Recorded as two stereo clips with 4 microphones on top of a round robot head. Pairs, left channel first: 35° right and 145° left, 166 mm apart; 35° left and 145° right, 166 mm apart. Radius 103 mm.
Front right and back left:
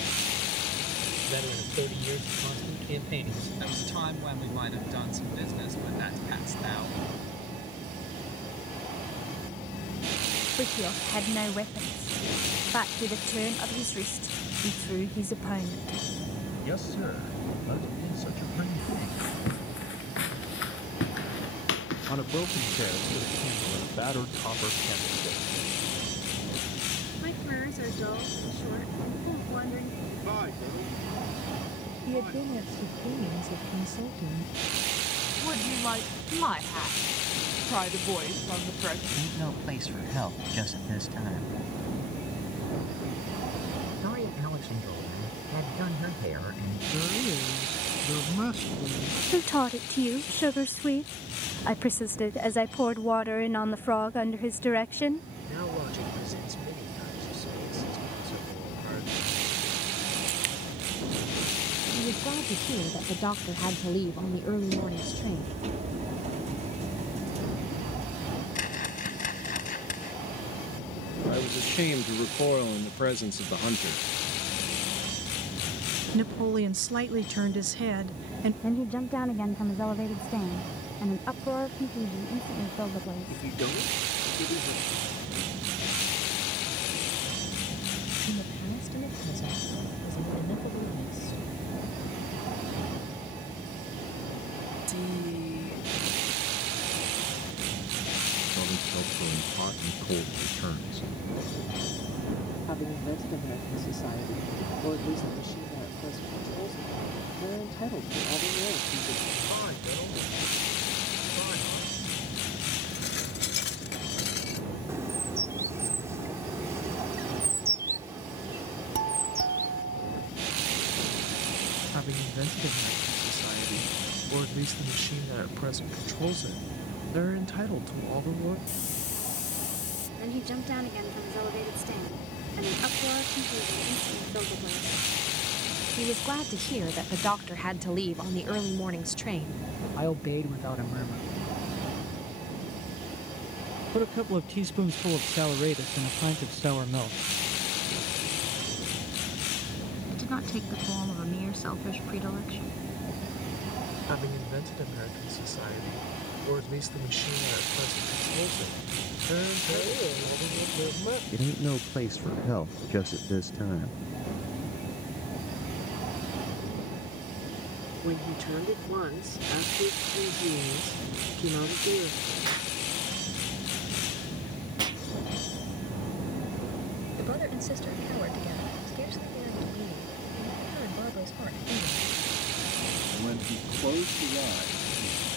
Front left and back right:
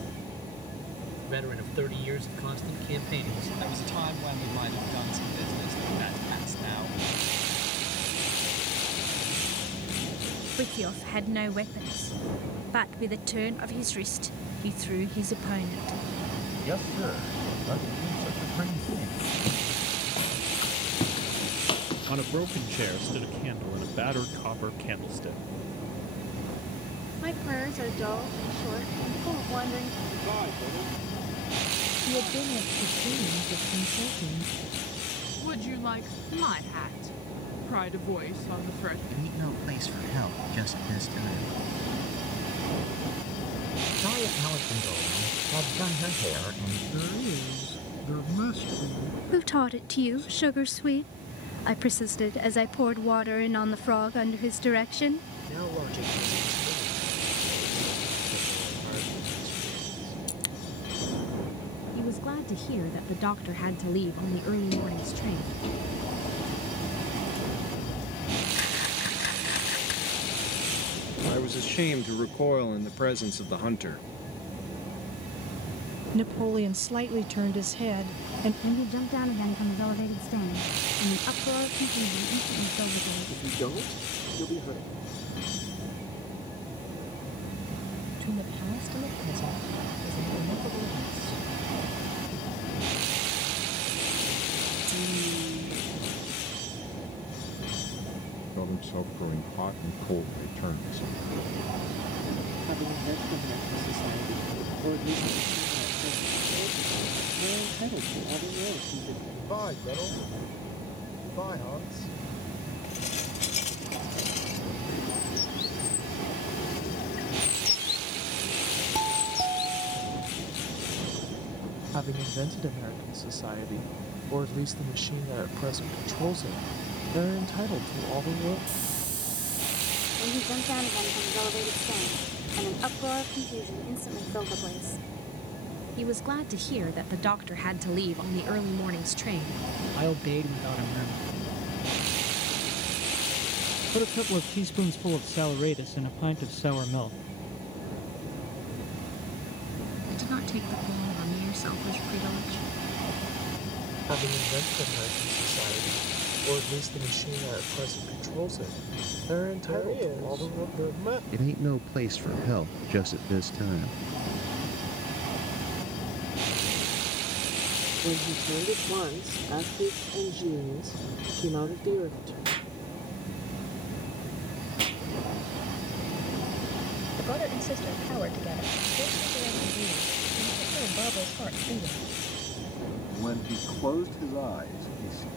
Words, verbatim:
Veteran of thirty years of constant campaigning. There was a time when we might have done some business, but that's past now. Frithiof had no weapons, but with a turn of his wrist, he threw his opponent. Yes, sir. That would be such a pretty thing. On a broken chair stood a candle and a battered copper candlestick. My prayers are dull and short and full of wondering. Goodbye, David. He had been at the scenes of consulting. Would you like my hat? Cried a voice from the broken. Ain't no place for help just this time. Charlotte Malcolm had done her hair, and there is, there must be. Who taught it to you, sugar sweet? I persisted as I poured water in on the frog under his direction. Now logic is He was glad to hear that the doctor had to leave on the early morning's train. I was ashamed to recoil in the presence of the hunter. Napoleon slightly turned his head, and, and he jumped down again from his elevated stand, and the uproar of confusion instantly filled the place. If you don't, it is it. Between the past and the present is an ineffable mess. Felt himself growing hot and cold by turns. Having heard from medical society, or at least they're entitled to all the royalties of the fine, Biddle. Fine, Alice. Having invented a medical society, or at least the machine that at present controls it, they're entitled to all the royalties. Then he jumped down again from his elevated stand, and an uproar of confusion instantly filled the place. He was glad to hear that the doctor had to leave on the early morning's train. I obeyed without a murmur. Put a couple of teaspoons full of saleratus in a pint of sour milk. I did not take the form of a mere selfish privilege. Having invented the American society, or at least the machine that at present controls it, and there is all the It ain't no place for help just at this time. When he turned at once, aspects and genies came out of the earth. The brother and sister followed together, forcing the way to breathe, and put their Barbara's heart freely. When he closed the eyes, his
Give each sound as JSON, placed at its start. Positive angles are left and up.
{"t": 1.3, "sound": "a man speaking", "azimuth_deg": -165}
{"t": 3.6, "sound": "a man speaking", "azimuth_deg": 170}
{"t": 10.6, "sound": "a woman speaking", "azimuth_deg": -115}
{"t": 16.6, "sound": "a man speaking", "azimuth_deg": -65}
{"t": 18.8, "sound": "footsteps", "azimuth_deg": -15}
{"t": 22.1, "sound": "a man speaking", "azimuth_deg": -100}
{"t": 27.2, "sound": "a woman speaking", "azimuth_deg": -60}
{"t": 30.1, "sound": "a man speaking", "azimuth_deg": 165}
{"t": 32.1, "sound": "a woman speaking", "azimuth_deg": 100}
{"t": 35.4, "sound": "a woman speaking", "azimuth_deg": 45}
{"t": 39.1, "sound": "a man speaking", "azimuth_deg": -130}
{"t": 44.0, "sound": "a man speaking", "azimuth_deg": 130}
{"t": 46.9, "sound": "a man speaking", "azimuth_deg": 55}
{"t": 49.3, "sound": "a woman speaking", "azimuth_deg": 40}
{"t": 55.5, "sound": "a man speaking", "azimuth_deg": 175}
{"t": 60.3, "sound": "dripping", "azimuth_deg": 105}
{"t": 62.0, "sound": "a woman speaking", "azimuth_deg": 30}
{"t": 64.7, "sound": "a sliding door", "azimuth_deg": 95}
{"t": 68.5, "sound": "a whoosh", "azimuth_deg": 10}
{"t": 71.3, "sound": "a man speaking", "azimuth_deg": 0}
{"t": 76.1, "sound": "a woman speaking", "azimuth_deg": 160}
{"t": 78.6, "sound": "a woman speaking", "azimuth_deg": 45}
{"t": 83.3, "sound": "a man speaking", "azimuth_deg": -30}
{"t": 88.2, "sound": "a woman speaking", "azimuth_deg": -85}
{"t": 94.9, "sound": "a woman speaking", "azimuth_deg": 180}
{"t": 98.6, "sound": "a man speaking", "azimuth_deg": -10}
{"t": 102.7, "sound": "a woman speaking", "azimuth_deg": -105}
{"t": 109.3, "sound": "a man speaking", "azimuth_deg": -30}
{"t": 112.8, "sound": "dishes clattering", "azimuth_deg": -15}
{"t": 114.9, "sound": "a bird", "azimuth_deg": 70}
{"t": 119.0, "sound": "a doorbell", "azimuth_deg": 150}
{"t": 121.9, "sound": "a woman speaking", "azimuth_deg": 150}
{"t": 128.7, "sound": "a hiss", "azimuth_deg": -85}
{"t": 130.2, "sound": "a woman speaking", "azimuth_deg": 115}
{"t": 136.0, "sound": "a woman speaking", "azimuth_deg": -120}
{"t": 140.0, "sound": "a man speaking", "azimuth_deg": -110}
{"t": 143.9, "sound": "a man speaking", "azimuth_deg": 90}
{"t": 150.1, "sound": "a woman speaking", "azimuth_deg": -120}
{"t": 154.1, "sound": "a woman speaking", "azimuth_deg": 145}
{"t": 159.7, "sound": "a man speaking", "azimuth_deg": -90}
{"t": 161.3, "sound": "a man speaking", "azimuth_deg": -110}
{"t": 168.0, "sound": "a woman speaking", "azimuth_deg": 150}
{"t": 172.4, "sound": "an explosion", "azimuth_deg": -175}
{"t": 177.2, "sound": "a woman speaking", "azimuth_deg": 120}
{"t": 183.1, "sound": "a man speaking", "azimuth_deg": 110}